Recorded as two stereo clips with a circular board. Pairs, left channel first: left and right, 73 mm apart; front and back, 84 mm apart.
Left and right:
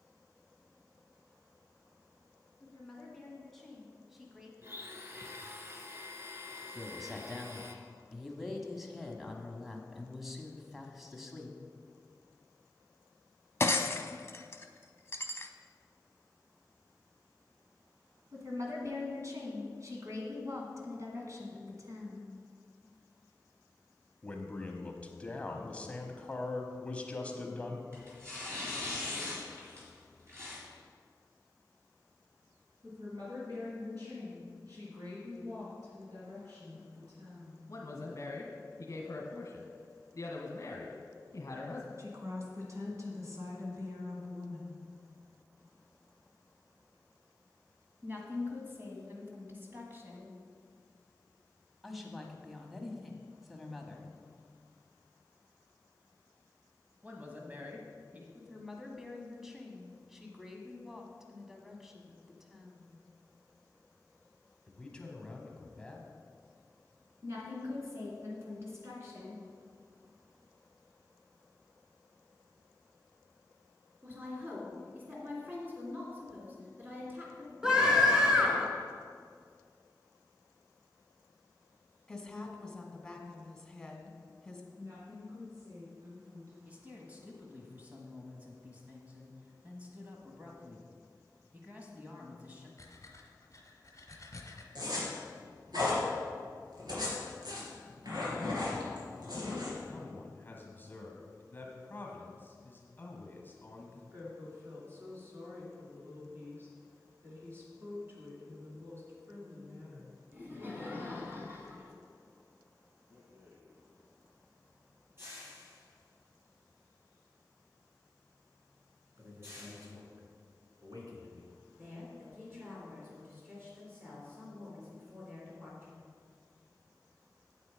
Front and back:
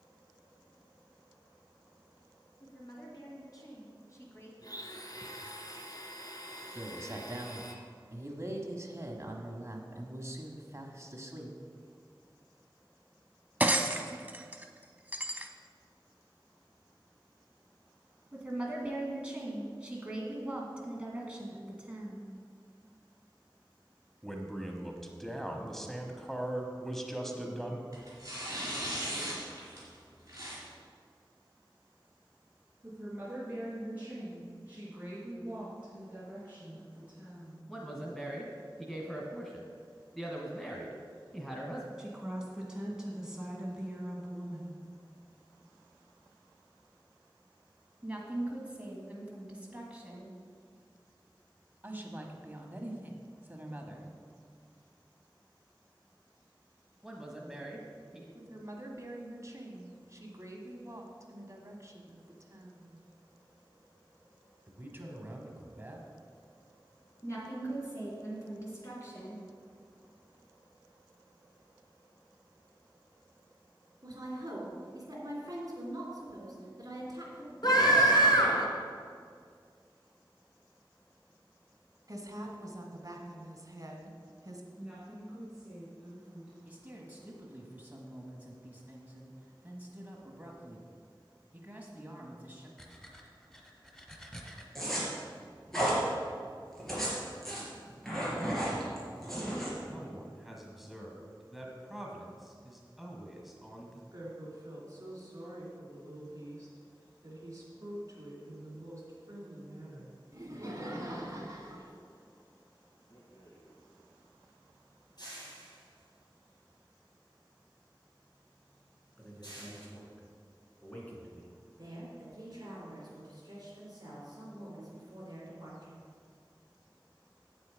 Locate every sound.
2.6 s a woman speaking: 10° left, 3 m; by 4.5 s 15° right, 1.7 m
4.6 s a blender: 40° right, 1.0 m
6.8 s a man speaking: 175° right, 1.1 m
13.6 s breaking glass: 120° left, 0.6 m
18.3 s a woman speaking: 110° right, 1.8 m
24.2 s a man speaking: 75° left, 0.9 m
27.9 s tearing paper: 135° right, 3.5 m
32.8 s a woman speaking: 110° right, 4 m
37.7 s a woman speaking: 75° left, 1.4 m
42.0 s a woman speaking: 100° right, 2 m
48.0 s a woman speaking: 115° right, 1.7 m
51.8 s a woman speaking: 175° right, 1.0 m
57.0 s a woman speaking: 105° right, 1.1 m
58.4 s a woman speaking: 170° right, 1.2 m
64.7 s a man speaking: 150° left, 1.2 m
67.2 s a woman speaking: 45° right, 2.5 m
74.0 s a woman speaking: 145° right, 2.5 m
77.6 s a scream: 10° right, 2.5 m
82.1 s a woman speaking: 170° left, 1.3 m
84.8 s a woman speaking: 100° right, 2.5 m
86.7 s a man speaking: 130° right, 1.2 m
92.8 s breathing: 75° left, 1.3 m
94.8 s a zipper: 85° right, 3 m
99.9 s a man speaking: 90° left, 1.8 m
104.1 s a woman speaking: 140° right, 3 m
110.3 s laughter: 140° right, 2 m
113.1 s a rattle: 35° right, 4 m
119.2 s a man speaking: 70° right, 2.5 m
121.8 s a woman speaking: 145° right, 3.5 m